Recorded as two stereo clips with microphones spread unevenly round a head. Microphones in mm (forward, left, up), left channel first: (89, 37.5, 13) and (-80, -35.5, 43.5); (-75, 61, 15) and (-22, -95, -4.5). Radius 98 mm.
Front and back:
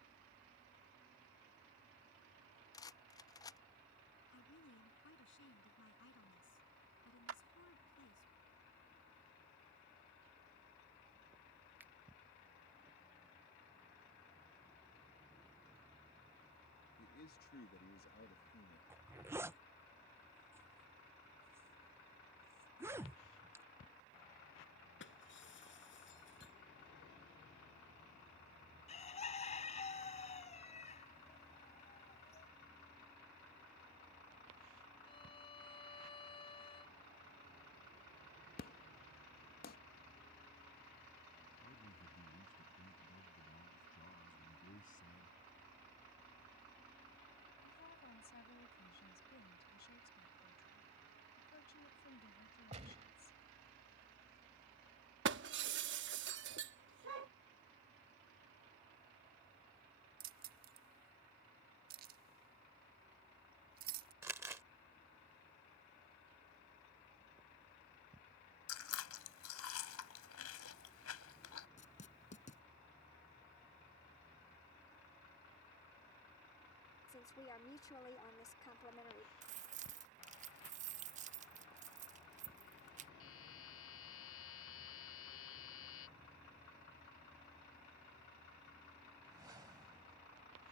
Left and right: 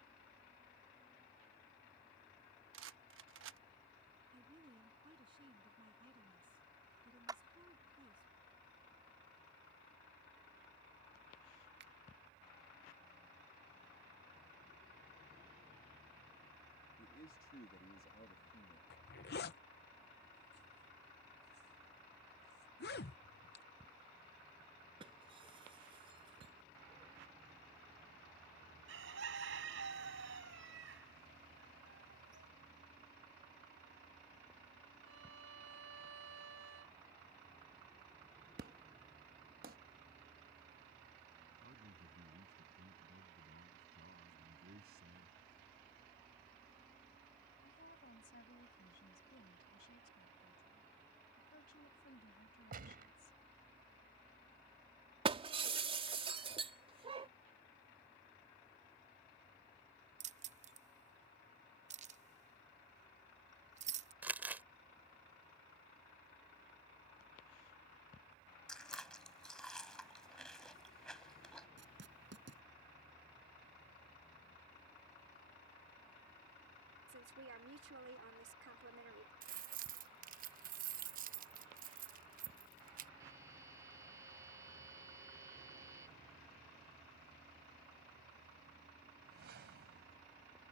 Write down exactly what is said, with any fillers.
I really am quite ashamed of my idleness, but in this horrid place... It is true that he is out of humor. Several occasions been to the Shakespeare Theatre, approaching it from different directions. Since we are mutually on this complimentary.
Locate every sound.
2.7 s a rattle: 50° right
4.3 s a woman speaking: 5° right
7.3 s a clap: 140° right
11.8 s a finger snap: 75° right
17.0 s a man speaking: 60° left
18.9 s a zipper: 120° left
25.0 s breaking glass: 5° right
28.9 s a bird: 35° right
35.0 s a violin: 45° right
38.6 s an explosion: 20° right
41.6 s a man speaking: 25° right
47.6 s a woman speaking: 65° left
52.7 s a gunshot: 105° right
55.2 s breaking glass: 130° right
60.2 s keys jangling: 120° right
64.2 s crumpling: 155° right
68.7 s chewing: 25° left
71.8 s writing: 30° right
77.1 s a woman speaking: 50° right
79.4 s keys jangling: 110° right
83.2 s a buzzer: 5° left
89.2 s a whoosh: 90° right